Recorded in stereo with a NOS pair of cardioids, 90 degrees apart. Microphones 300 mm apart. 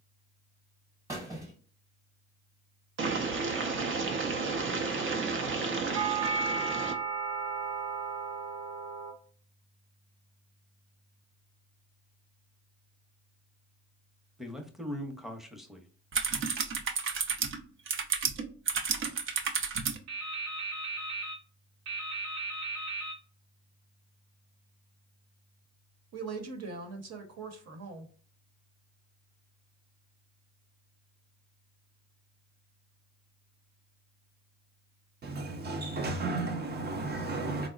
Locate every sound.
1.1 s a squeak: 10° right, 1.1 m
3.0 s boiling: 45° right, 0.6 m
5.9 s a doorbell: 50° right, 0.9 m
14.4 s a man speaking: straight ahead, 0.7 m
16.1 s typing on a keyboard: 45° right, 0.6 m
20.1 s dripping: 65° right, 1.1 m
26.1 s a woman speaking: 55° right, 1.0 m
35.2 s a sliding door: 35° right, 0.6 m